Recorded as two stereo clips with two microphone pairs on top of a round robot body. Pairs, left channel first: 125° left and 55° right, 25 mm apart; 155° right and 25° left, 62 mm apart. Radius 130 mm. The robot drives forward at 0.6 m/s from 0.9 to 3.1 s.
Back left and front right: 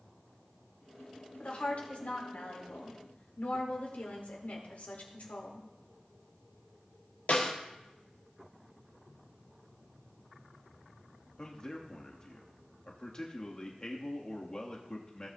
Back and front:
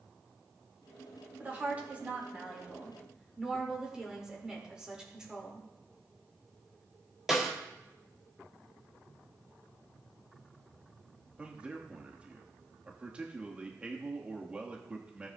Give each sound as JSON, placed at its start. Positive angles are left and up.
{"t": 1.4, "sound": "a woman speaking", "azimuth_deg": 90, "distance_m": 3.5}
{"t": 7.3, "sound": "a snare drum", "azimuth_deg": 115, "distance_m": 3.0}
{"t": 11.4, "sound": "a man speaking", "azimuth_deg": 95, "distance_m": 1.5}